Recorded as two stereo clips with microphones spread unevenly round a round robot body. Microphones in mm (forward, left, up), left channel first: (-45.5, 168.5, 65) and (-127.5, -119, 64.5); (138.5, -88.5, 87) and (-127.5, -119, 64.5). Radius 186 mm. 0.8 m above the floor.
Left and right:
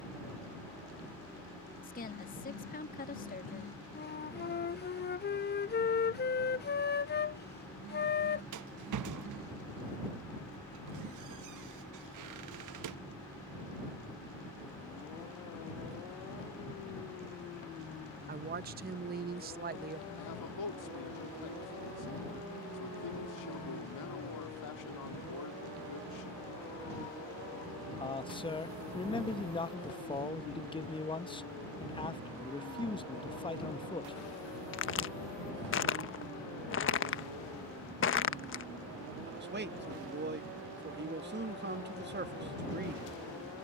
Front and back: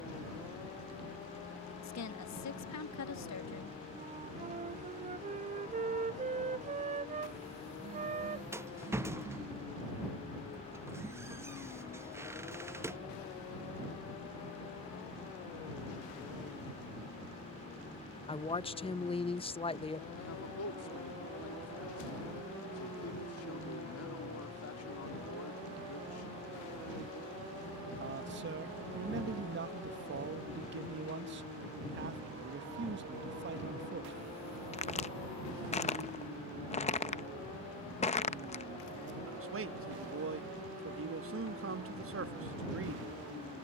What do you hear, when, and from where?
1.8 s a woman speaking: 15° left
3.9 s a flute: 130° left
8.5 s a rattle: 95° right
18.3 s a woman speaking: 65° right
20.2 s a man speaking: 50° left
28.0 s a man speaking: 150° left
34.7 s a crack: 65° left
39.3 s a man speaking: 155° right